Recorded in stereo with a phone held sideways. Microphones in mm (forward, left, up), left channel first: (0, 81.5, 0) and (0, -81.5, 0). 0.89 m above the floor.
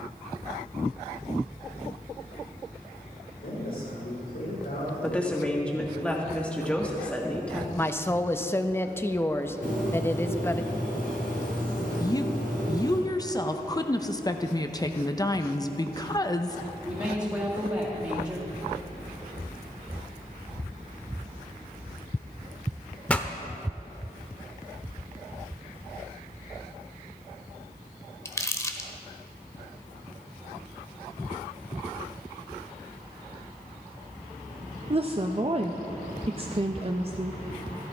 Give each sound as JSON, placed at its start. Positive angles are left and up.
{"t": 3.4, "sound": "a man speaking", "side_deg": 80, "distance_m": 3.5}
{"t": 5.0, "sound": "a woman speaking", "side_deg": 5, "distance_m": 1.7}
{"t": 7.8, "sound": "a woman speaking", "side_deg": 15, "distance_m": 0.6}
{"t": 9.6, "sound": "a bird", "side_deg": -55, "distance_m": 4.0}
{"t": 12.0, "sound": "a woman speaking", "side_deg": 25, "distance_m": 0.6}
{"t": 16.9, "sound": "a woman speaking", "side_deg": -25, "distance_m": 2.5}
{"t": 23.1, "sound": "a pop", "side_deg": 10, "distance_m": 0.7}
{"t": 28.2, "sound": "crumpling", "side_deg": 20, "distance_m": 0.8}
{"t": 34.9, "sound": "a woman speaking", "side_deg": -40, "distance_m": 0.5}